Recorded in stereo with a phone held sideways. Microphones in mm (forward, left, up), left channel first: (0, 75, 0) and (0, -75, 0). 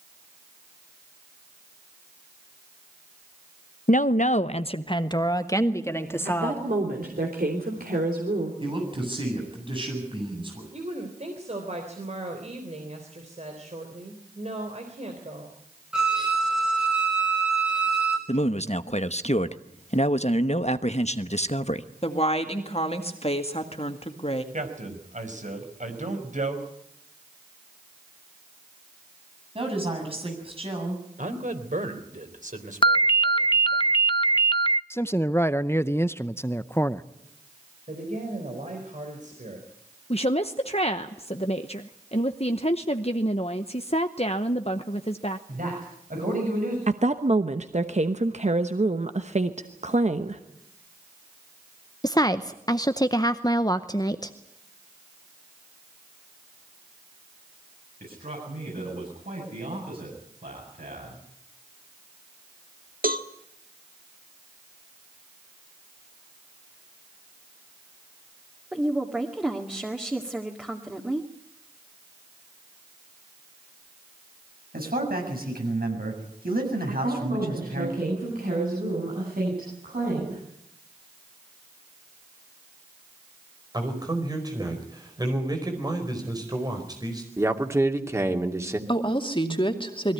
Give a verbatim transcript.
No, no, answered Pandora, again beginning to sob. At that moment, there came from Kara's room. He looked to see if the dish of beans would... You wouldn't think so by tomorrow evening, Esther said shortly. No, I can't go. The moon was now quite obscured, and I was under no apprehension of discovery. The white in Carling's face had turned to grey. Captain, I said, I don't doubt... No desire to sleep with Jill. I'm glad Bernard did, said Miss Barrymore. Simpson and Wright are near the instruments in their corner. They began in a light-hearted spirit. We shall miss the tram, said the Major, and with the intention of giving annoyance, he sat down in the bunker with his back. That, according to a news... At that moment, there came from Kara's room a faint clang. Besides, I shall take a half-mile walk tonight. It struck me that it was quite the opposite, laughed Tad. But you will break it, I am sure, she asserted confidently. As far back as he can remember, he lived in a house from which his parents came from Kara's room a faint clang. I will come here tonight, and will make it my business to watch these... The opportunity came, and he said... Oh, I'll see to it, said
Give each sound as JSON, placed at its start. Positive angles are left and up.
{"t": 3.9, "sound": "a woman speaking", "side_deg": 60, "distance_m": 0.7}
{"t": 6.2, "sound": "a woman speaking", "side_deg": -80, "distance_m": 3.5}
{"t": 8.6, "sound": "a man speaking", "side_deg": -35, "distance_m": 8.0}
{"t": 10.7, "sound": "a woman speaking", "side_deg": -50, "distance_m": 3.5}
{"t": 15.9, "sound": "a violin", "side_deg": -5, "distance_m": 5.5}
{"t": 18.3, "sound": "a man speaking", "side_deg": 45, "distance_m": 1.0}
{"t": 22.0, "sound": "a woman speaking", "side_deg": 40, "distance_m": 2.0}
{"t": 24.5, "sound": "a man speaking", "side_deg": -55, "distance_m": 5.0}
{"t": 29.6, "sound": "a woman speaking", "side_deg": -40, "distance_m": 8.0}
{"t": 31.2, "sound": "a man speaking", "side_deg": -60, "distance_m": 3.5}
{"t": 32.8, "sound": "a ringtone", "side_deg": 35, "distance_m": 0.5}
{"t": 34.9, "sound": "a man speaking", "side_deg": 15, "distance_m": 0.6}
{"t": 37.9, "sound": "a man speaking", "side_deg": -55, "distance_m": 5.0}
{"t": 40.1, "sound": "a woman speaking", "side_deg": 45, "distance_m": 0.9}
{"t": 45.5, "sound": "a man speaking", "side_deg": -65, "distance_m": 7.0}
{"t": 46.9, "sound": "a woman speaking", "side_deg": -50, "distance_m": 1.0}
{"t": 52.0, "sound": "a woman speaking", "side_deg": 25, "distance_m": 0.7}
{"t": 58.0, "sound": "a man speaking", "side_deg": -75, "distance_m": 7.5}
{"t": 63.0, "sound": "a cowbell", "side_deg": -70, "distance_m": 1.5}
{"t": 68.7, "sound": "a woman speaking", "side_deg": -10, "distance_m": 1.9}
{"t": 74.7, "sound": "a man speaking", "side_deg": -85, "distance_m": 7.0}
{"t": 76.9, "sound": "a woman speaking", "side_deg": -75, "distance_m": 8.5}
{"t": 83.7, "sound": "a man speaking", "side_deg": -25, "distance_m": 5.0}
{"t": 87.4, "sound": "a man speaking", "side_deg": -20, "distance_m": 2.5}
{"t": 88.9, "sound": "a woman speaking", "side_deg": 35, "distance_m": 2.5}